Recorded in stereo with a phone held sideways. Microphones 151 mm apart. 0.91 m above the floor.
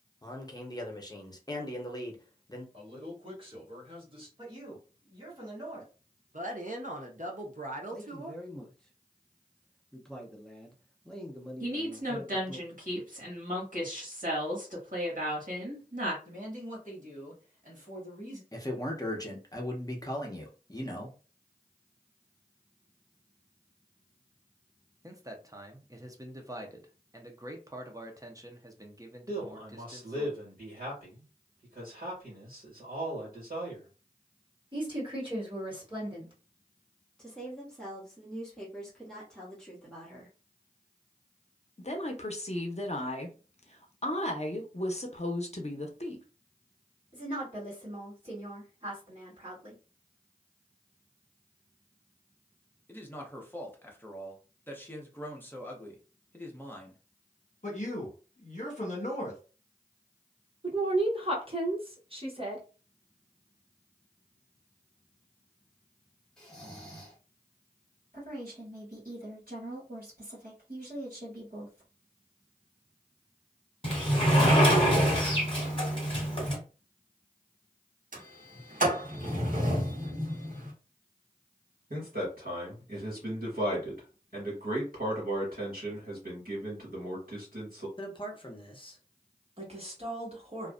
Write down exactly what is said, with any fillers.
On came the other machines, Andy in the lead. Then A little Quicksilver has dis- But you, you're from the north. Butt in on a double bridal Thank tour? Thank you very much, replied the lad, laying the money. He needs no dungeon keeps and monkish cells to play about in. Not demanding what they do, and for the reason. If it weren't urgent, I wouldn't be calling you, you know. Since that time, it has been divided, and a great part of our attention has been given to Still, more I distant must live and be happy, because happiness is all I desire. These two creatures were resplendent. To save themselves, the newspapers could not tell the truth about her. Then I perceived that I, I was supposed to be the thief. Is it not bellissimo, signor? Asked the man proudly. It is not her fault, after all, that she has grown so ugly. It is mine. But you, you're from the north. Good morning, Hopkins, she said. Preparation may be either general or specific. Usually it should be both. Since that time, it has been divided, and a great part of our attention has been given to the more distant... But apart from this, like a stalled horse.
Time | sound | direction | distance
0.2 | a man speaking | 25° left (ahead or behind) | 0.6 m
2.7 | a man speaking | 35° right (ahead or behind) | 1.5 m
4.4 | a man speaking | 25° right (ahead or behind) | 1.7 m
6.3 | a woman speaking | 55° right (ahead or behind) | 0.7 m
7.9 | a man speaking | 5° left (ahead or behind) | 0.6 m
11.6 | a woman speaking | 60° right (ahead or behind) | 1.6 m
16.2 | a man speaking | 55° right (ahead or behind) | 1.3 m
18.5 | a man speaking | 25° left (ahead or behind) | 0.7 m
25.0 | a man speaking | 20° right (ahead or behind) | 0.5 m
29.3 | a man speaking | 60° right (ahead or behind) | 1.4 m
34.7 | a woman speaking | 30° right (ahead or behind) | 1.4 m
37.2 | a woman speaking | 5° left (ahead or behind) | 1.0 m
41.8 | a woman speaking | 45° left (ahead or behind) | 0.6 m
47.1 | a woman speaking | 40° right (ahead or behind) | 1.6 m
52.9 | a man speaking | 15° left (ahead or behind) | 0.7 m
57.6 | a man speaking | 50° left (ahead or behind) | 1.1 m
60.6 | a woman speaking | 35° right (ahead or behind) | 0.9 m
66.4 | snoring | centre (ahead or behind) | 1.4 m
68.1 | a woman speaking | 60° right (ahead or behind) | 1.4 m
73.8 | a sliding door | 35° left (ahead or behind) | 1.2 m
78.1 | a sliding door | 55° right (ahead or behind) | 1.0 m
81.9 | a man speaking | 70° right (ahead or behind) | 1.4 m
88.0 | a man speaking | 35° left (ahead or behind) | 0.7 m
89.6 | a woman speaking | 40° right (ahead or behind) | 1.3 m